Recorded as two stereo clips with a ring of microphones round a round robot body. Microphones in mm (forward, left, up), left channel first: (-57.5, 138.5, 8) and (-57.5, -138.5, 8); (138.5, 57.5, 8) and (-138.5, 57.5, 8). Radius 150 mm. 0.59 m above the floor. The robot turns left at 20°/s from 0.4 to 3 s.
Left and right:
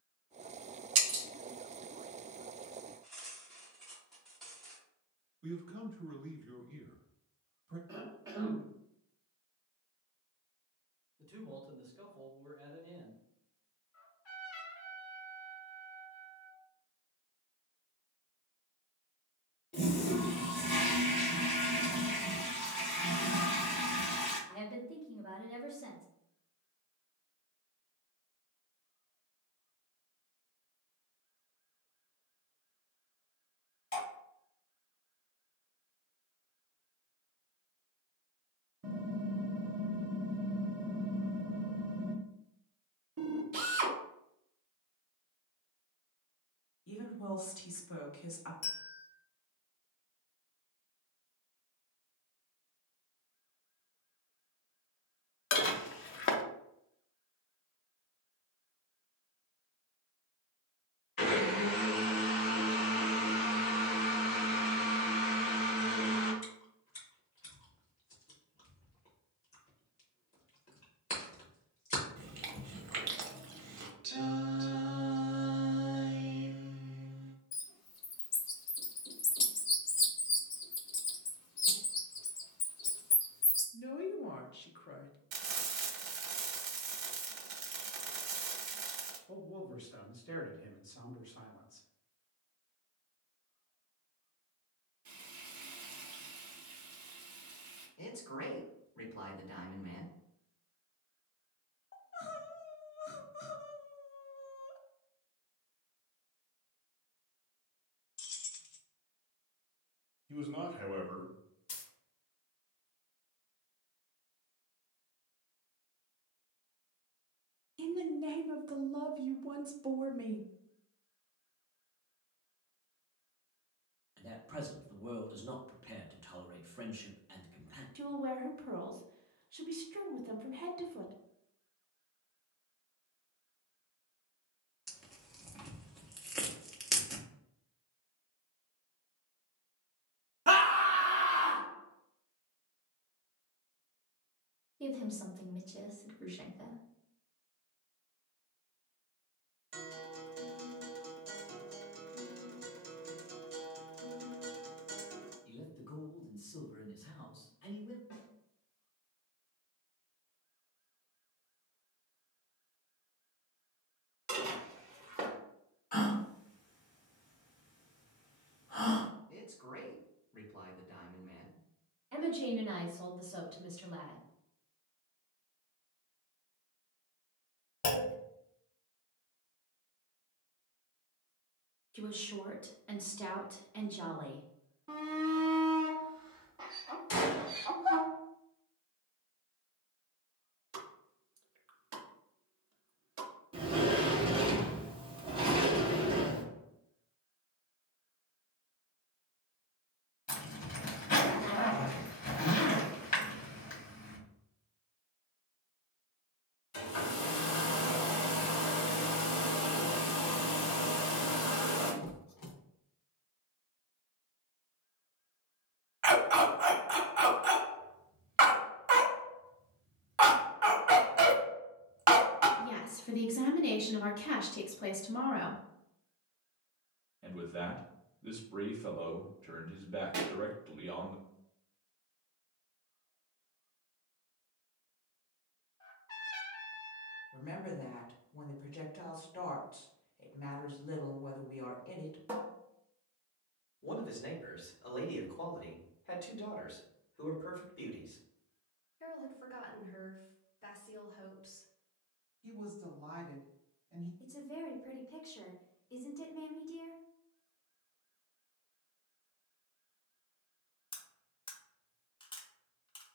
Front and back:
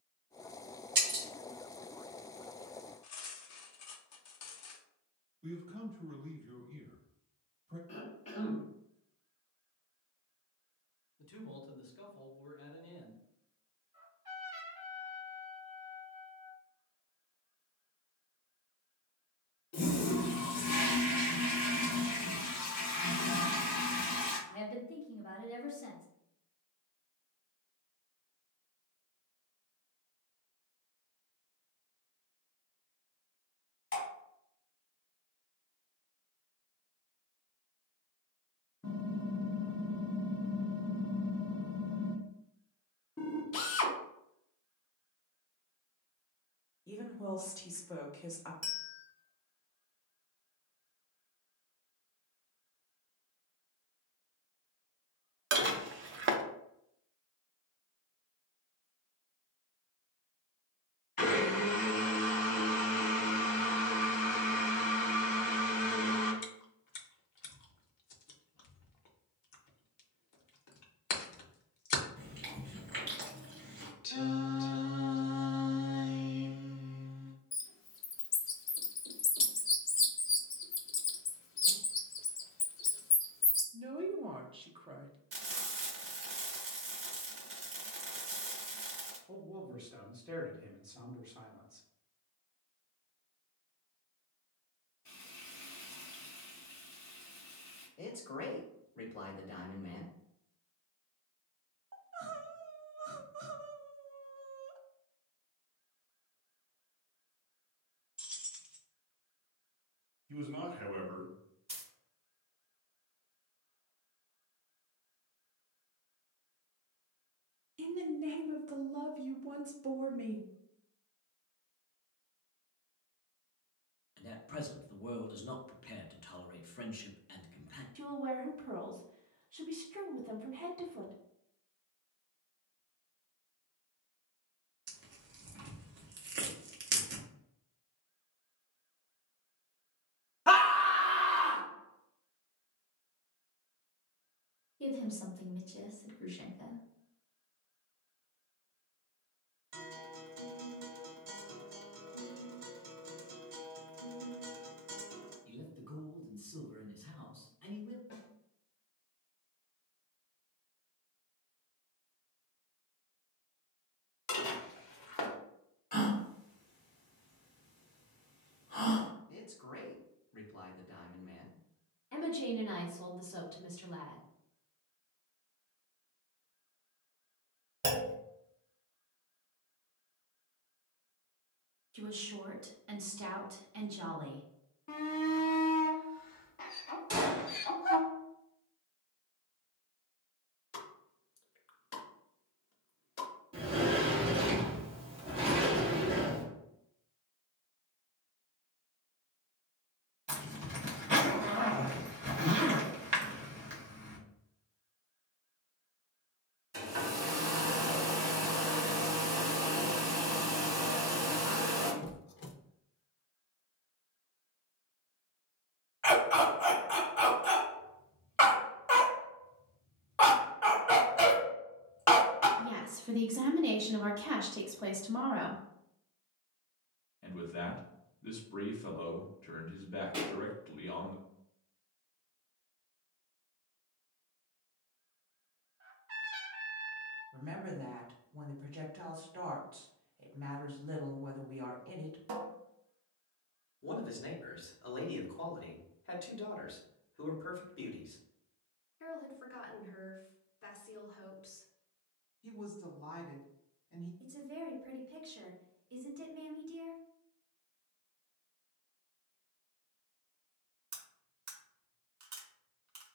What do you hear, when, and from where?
0.9 s breaking glass: 120° right, 0.6 m; by 1.2 s 125° right, 0.6 m
3.0 s cutlery clinking: straight ahead, 0.6 m
5.4 s a man speaking: 120° right, 1.0 m
7.9 s a cough: 25° right, 0.9 m
11.2 s a man speaking: 15° right, 0.9 m
13.9 s a trumpet: 105° left, 1.8 m
19.7 s a toilet flushing: 25° left, 1.5 m
24.5 s a woman speaking: straight ahead, 0.9 m
33.9 s dripping: 40° left, 1.8 m
38.8 s typing on a keyboard: 70° right, 1.5 m
43.5 s a drill: 35° right, 0.6 m
46.9 s a woman speaking: 75° left, 1.1 m
48.6 s a bell: 85° left, 1.3 m
55.5 s dishes clattering: 135° left, 0.5 m
61.2 s a blender: 45° left, 1.8 m
66.4 s chewing: 20° left, 0.7 m
72.2 s chewing: 120° right, 0.8 m
74.0 s singing: 50° right, 0.6 m
77.5 s a bird: 45° left, 0.7 m
83.7 s a woman speaking: 120° left, 0.7 m
85.3 s frying: 130° right, 0.8 m
89.3 s a man speaking: 95° left, 1.1 m
95.0 s frying: 80° right, 1.2 m
98.0 s a man speaking: 55° left, 1.3 m
101.9 s crying: 145° left, 0.5 m
108.2 s keys jangling: 95° left, 0.5 m
110.3 s a man speaking: 160° right, 1.2 m
111.7 s a dropped coin: 110° left, 1.2 m
117.8 s a woman speaking: 150° right, 0.6 m
124.2 s a man speaking: 15° right, 0.6 m
128.0 s a woman speaking: 130° right, 0.8 m
134.9 s tearing paper: straight behind, 0.6 m
140.5 s a scream: 85° right, 0.9 m
144.8 s a woman speaking: straight ahead, 1.2 m
149.7 s a guitar: 145° right, 0.8 m
155.4 s a man speaking: 85° left, 1.7 m
158.1 s a snare drum: 35° left, 1.1 m
164.3 s dishes clattering: 25° right, 0.7 m
165.9 s a gasp: 45° left, 1.6 m
169.3 s a man speaking: 20° left, 0.8 m
172.1 s a woman speaking: 35° right, 1.4 m
177.8 s a clunk: 125° left, 0.7 m
181.9 s a woman speaking: 170° left, 0.9 m
184.9 s a shout: 25° right, 0.6 m
187.1 s a gunshot: 110° left, 1.6 m
190.7 s a pop: 45° right, 0.6 m
193.5 s a sliding door: 135° right, 0.7 m
200.3 s a zipper: 130° left, 1.4 m
206.7 s a hair dryer: 105° left, 1.3 m
212.0 s a squeak: 55° left, 0.5 m
216.0 s a dog barking: 80° right, 0.9 m
222.6 s a woman speaking: 110° left, 0.7 m
227.2 s a man speaking: 30° right, 0.6 m
230.1 s a pop: 115° right, 0.8 m
235.8 s a trumpet: 165° left, 1.0 m
237.3 s a woman speaking: 135° left, 1.0 m
242.3 s a cupboard door: 175° right, 0.6 m
243.8 s a man speaking: 40° left, 1.2 m
249.0 s a woman speaking: 25° left, 1.5 m
252.4 s a woman speaking: 30° right, 1.2 m
254.2 s a woman speaking: 165° left, 0.9 m
260.9 s cutlery clinking: 160° left, 0.8 m